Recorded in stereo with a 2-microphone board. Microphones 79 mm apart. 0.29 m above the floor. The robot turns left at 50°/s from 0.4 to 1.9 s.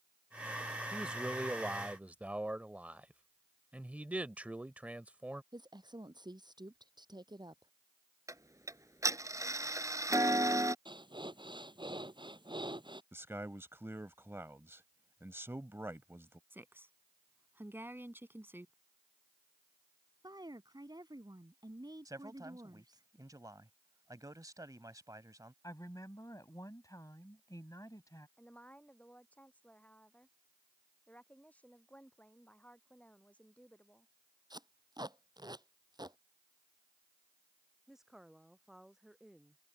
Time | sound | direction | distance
0.9 | a man speaking | 10° right (ahead or behind) | ?
5.5 | a woman speaking | 65° right (ahead or behind) | ?
8.3 | ticking | 45° right (ahead or behind) | ?
10.8 | breathing | 75° right (ahead or behind) | ?
13.1 | a man speaking | 30° right (ahead or behind) | ?
16.5 | a woman speaking | 25° right (ahead or behind) | ?
20.2 | a woman speaking | 60° right (ahead or behind) | ?
22.1 | a man speaking | 50° right (ahead or behind) | ?
25.6 | a woman speaking | 50° left (ahead or behind) | ?
28.4 | a woman speaking | 20° left (ahead or behind) | ?
34.5 | tape being pulled | 60° right (ahead or behind) | ?
37.9 | a woman speaking | 5° right (ahead or behind) | ?